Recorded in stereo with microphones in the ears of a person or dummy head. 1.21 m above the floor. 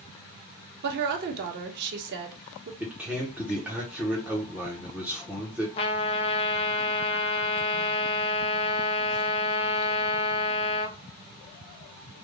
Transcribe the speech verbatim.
But her other daughter, she said, it came to the accurate outline of his form that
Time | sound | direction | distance
0.8 | a woman speaking | 60° right (ahead or behind) | 1.3 m
2.8 | a man speaking | 5° right (ahead or behind) | 0.8 m
5.8 | a trumpet | 30° left (ahead or behind) | 0.6 m